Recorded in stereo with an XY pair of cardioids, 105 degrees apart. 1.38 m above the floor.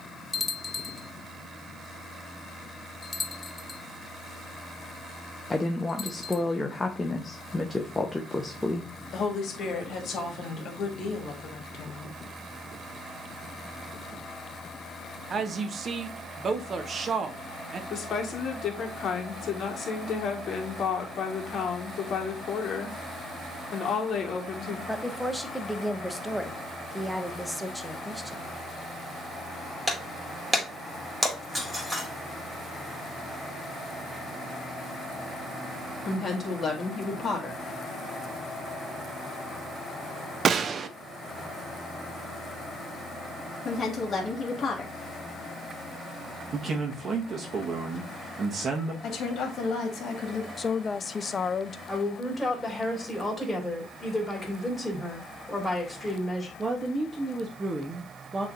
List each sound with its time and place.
0.3 s a bell: 20° left, 0.6 m
5.5 s a woman speaking: 10° left, 0.7 m
9.1 s a woman speaking: 60° left, 1.9 m
15.3 s a woman speaking: 45° right, 0.9 m
17.9 s a woman speaking: 55° left, 1.5 m
24.9 s a woman speaking: 5° right, 0.8 m
29.9 s breaking glass: 10° right, 2 m
36.0 s a woman speaking: 35° left, 1.9 m
40.5 s a gunshot: 50° right, 0.5 m
43.6 s a woman speaking: 35° left, 1.7 m
46.5 s a man speaking: 50° right, 1.2 m
49.0 s a woman speaking: 60° left, 1.8 m
50.6 s a woman speaking: 35° left, 0.5 m
51.9 s a woman speaking: 10° left, 3 m
56.6 s a woman speaking: 35° right, 0.8 m